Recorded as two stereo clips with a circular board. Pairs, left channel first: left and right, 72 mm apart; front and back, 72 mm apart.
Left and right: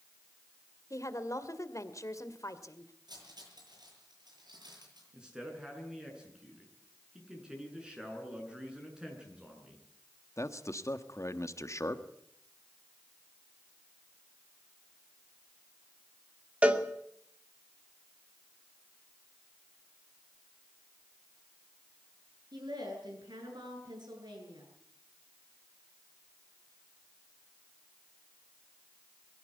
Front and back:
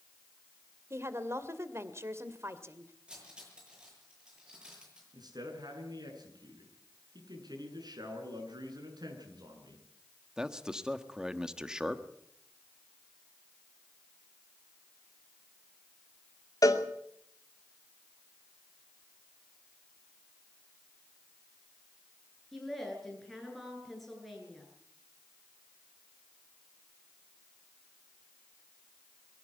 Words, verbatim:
He had a lot of adventures and fighting. Instead of having me executed, he continued to shower luxuries and attentions on me. That's the stuff, cried Mister Sharp. He lived in Panama, Pennsylvania.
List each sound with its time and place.
0.9 s a woman speaking: 130° left, 2 m
3.1 s cutlery clinking: 105° right, 10 m
5.1 s a man speaking: 170° right, 8 m
10.4 s a man speaking: 105° left, 1.4 m
16.6 s a cowbell: 20° right, 2 m
22.5 s a woman speaking: 90° right, 9 m